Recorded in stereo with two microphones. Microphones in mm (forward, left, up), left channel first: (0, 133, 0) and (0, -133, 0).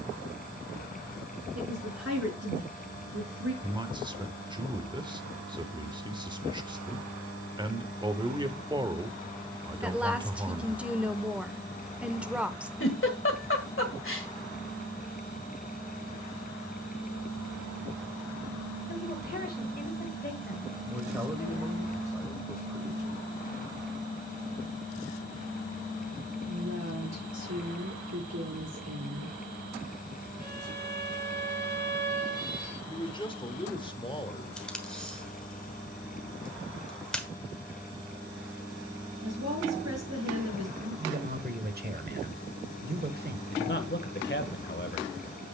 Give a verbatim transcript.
It was the pirate did it, with three... "We might suspect Drew of this," said Lucy suspiciously, "and, although we have quarrelled, I don't At want to harm you." At last he can do no more, and drops... And we will perish an innocent victim. Mortality among the exiled was predictable. Round two begins in... You were just a little smaller. As Wallace pressed the hand of his... We will offer you a chair, madam. Do both things. Do not look at the cabinet, however.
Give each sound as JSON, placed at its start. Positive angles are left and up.
{"t": 1.6, "sound": "a woman speaking", "side_deg": -70, "distance_m": 5.0}
{"t": 3.6, "sound": "a man speaking", "side_deg": -15, "distance_m": 0.9}
{"t": 9.8, "sound": "a woman speaking", "side_deg": -5, "distance_m": 0.8}
{"t": 12.8, "sound": "a giggle", "side_deg": 50, "distance_m": 1.6}
{"t": 18.9, "sound": "a woman speaking", "side_deg": 35, "distance_m": 1.6}
{"t": 20.9, "sound": "a man speaking", "side_deg": -10, "distance_m": 1.8}
{"t": 26.5, "sound": "a woman speaking", "side_deg": -70, "distance_m": 6.0}
{"t": 30.4, "sound": "a violin", "side_deg": -35, "distance_m": 1.7}
{"t": 32.9, "sound": "a man speaking", "side_deg": 20, "distance_m": 1.1}
{"t": 34.6, "sound": "tape being pulled", "side_deg": 5, "distance_m": 1.4}
{"t": 39.2, "sound": "a woman speaking", "side_deg": -70, "distance_m": 4.5}
{"t": 40.8, "sound": "a man speaking", "side_deg": -35, "distance_m": 1.2}
{"t": 43.5, "sound": "a man speaking", "side_deg": 40, "distance_m": 1.5}